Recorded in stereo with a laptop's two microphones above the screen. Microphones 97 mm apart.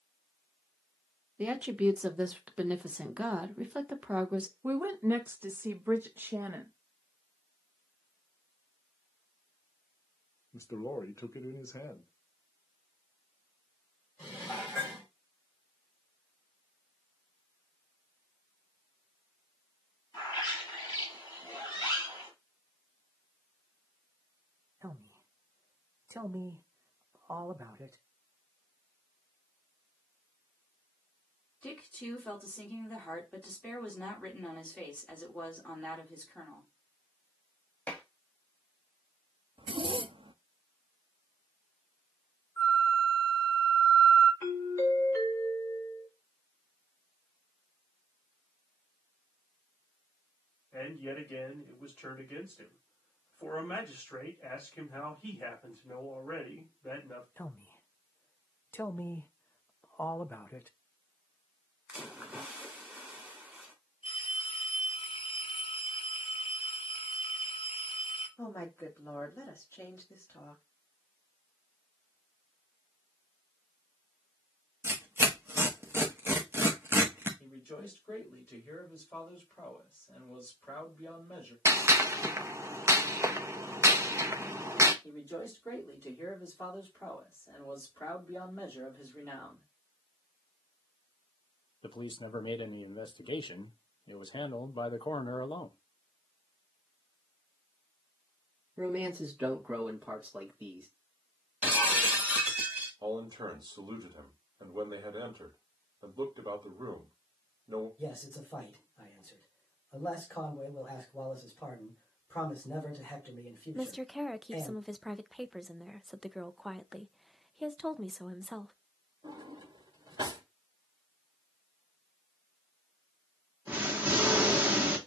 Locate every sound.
1.4 s a woman speaking: 15° right (ahead or behind), 0.6 m
4.6 s a woman speaking: 20° right (ahead or behind), 0.9 m
10.5 s a man speaking: 30° left (ahead or behind), 0.7 m
14.2 s dishes clattering: 30° left (ahead or behind), 3 m
20.1 s a bird: 40° left (ahead or behind), 4.5 m
24.8 s a man speaking: 25° right (ahead or behind), 0.6 m
31.6 s a woman speaking: 15° left (ahead or behind), 1.9 m
37.9 s dishes clattering: 15° left (ahead or behind), 0.9 m
39.6 s a zipper: 70° right (ahead or behind), 0.5 m
42.6 s a flute: 20° left (ahead or behind), 2.5 m
44.4 s a doorbell: 30° left (ahead or behind), 1.4 m
50.7 s a man speaking: 25° left (ahead or behind), 4 m
57.4 s a man speaking: 20° left (ahead or behind), 0.6 m
61.9 s a splash: 10° right (ahead or behind), 1.7 m
64.0 s a phone ringing: 75° left (ahead or behind), 1.1 m
68.4 s a woman speaking: 25° left (ahead or behind), 1.6 m
74.8 s tearing paper: 25° right (ahead or behind), 1.2 m
77.4 s a man speaking: 20° left (ahead or behind), 3 m
81.7 s a gunshot: 30° right (ahead or behind), 0.8 m
85.0 s a man speaking: 25° left (ahead or behind), 2.5 m
91.8 s a man speaking: 60° left (ahead or behind), 0.5 m
98.8 s a man speaking: 15° right (ahead or behind), 1.6 m
101.6 s breaking glass: 15° right (ahead or behind), 2 m
103.0 s a man speaking: 45° right (ahead or behind), 1.9 m
108.0 s a man speaking: 25° left (ahead or behind), 3.5 m
113.8 s a woman speaking: centre (ahead or behind), 0.5 m
119.2 s a drawer: 45° right (ahead or behind), 1.7 m
123.7 s an explosion: 15° right (ahead or behind), 1.0 m